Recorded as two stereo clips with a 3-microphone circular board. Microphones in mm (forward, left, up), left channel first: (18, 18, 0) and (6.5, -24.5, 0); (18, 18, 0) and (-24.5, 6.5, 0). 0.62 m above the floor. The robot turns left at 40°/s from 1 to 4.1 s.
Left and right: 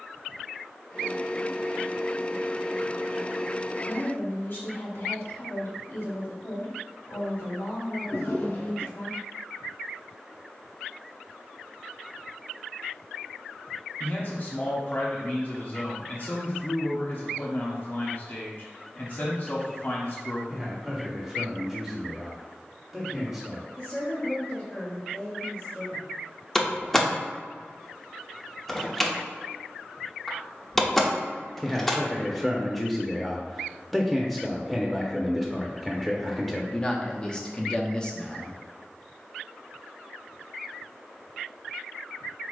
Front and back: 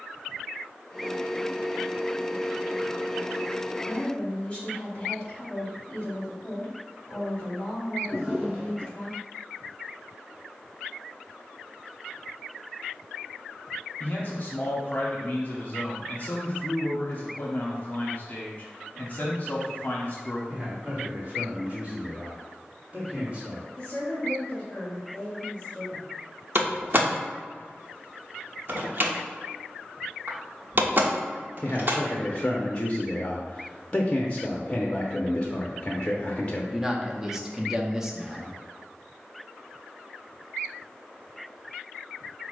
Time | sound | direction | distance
3.9 | a woman speaking | 85° left | 1.5 m
8.1 | a drawer | 105° left | 1.9 m
14.0 | a man speaking | 50° left | 0.9 m
20.5 | a man speaking | 175° right | 1.3 m
23.8 | a woman speaking | 70° left | 1.5 m
26.6 | a door slam | 160° left | 0.7 m
31.6 | a man speaking | 20° right | 0.6 m
36.7 | a man speaking | 125° left | 0.6 m